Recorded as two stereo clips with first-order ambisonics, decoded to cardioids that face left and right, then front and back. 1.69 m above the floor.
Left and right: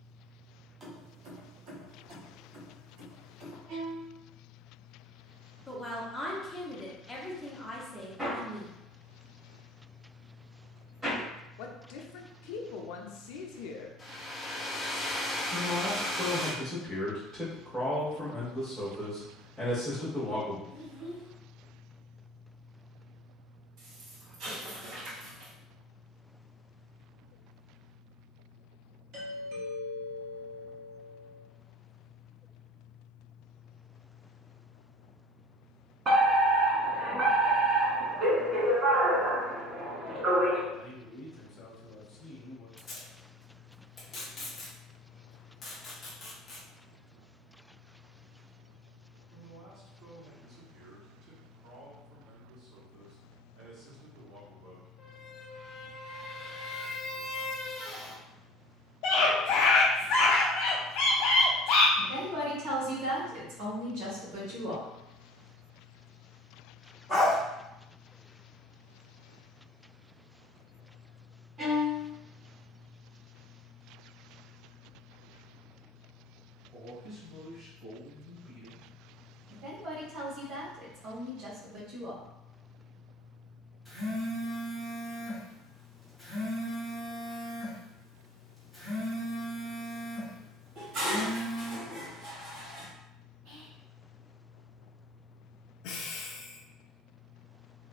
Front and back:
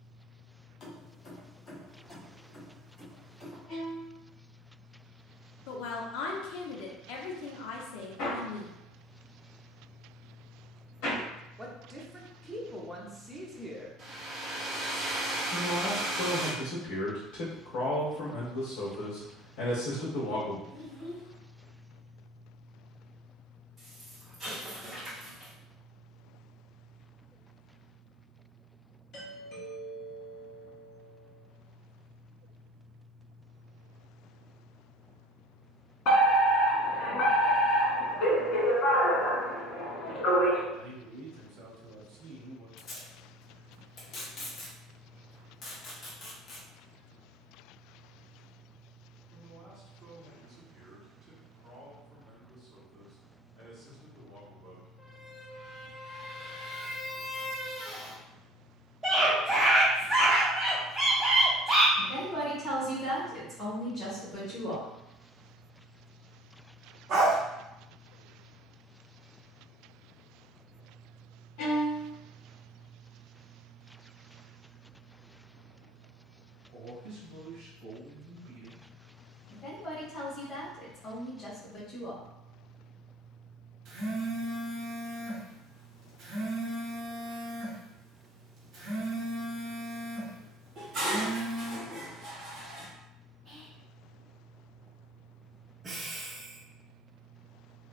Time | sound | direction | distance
0.8 | keys jangling | 30° right | 0.7 m
3.7 | a violin | 60° right | 1.2 m
5.7 | a woman speaking | 5° left | 0.7 m
8.2 | hammering | 15° right | 1.7 m
11.6 | a woman speaking | 95° left | 0.6 m
14.0 | a hair dryer | 170° left | 0.8 m
15.5 | a man speaking | 10° right | 1.2 m
20.7 | a child speaking | 100° right | 1.7 m
23.8 | an explosion | 90° right | 1.6 m
29.1 | a doorbell | 50° right | 1.6 m
36.0 | a fire alarm | 30° right | 1.0 m
40.7 | a man speaking | 150° left | 0.8 m
42.8 | tape being pulled | 35° left | 0.8 m
49.3 | a man speaking | 120° right | 1.3 m
55.0 | a squeak | 70° left | 1.4 m
59.0 | a scream | 100° left | 0.6 m
62.0 | a woman speaking | 65° right | 2.0 m
67.1 | a dog barking | 165° right | 1.3 m
71.6 | a violin | 25° right | 0.8 m
76.7 | a man speaking | 155° right | 1.6 m
79.5 | a woman speaking | 65° right | 1.4 m
83.8 | a phone buzzing | 175° left | 1.1 m
90.8 | dishes clattering | 120° right | 1.7 m
93.5 | whispering | 70° right | 1.7 m
95.8 | breathing | 110° left | 0.6 m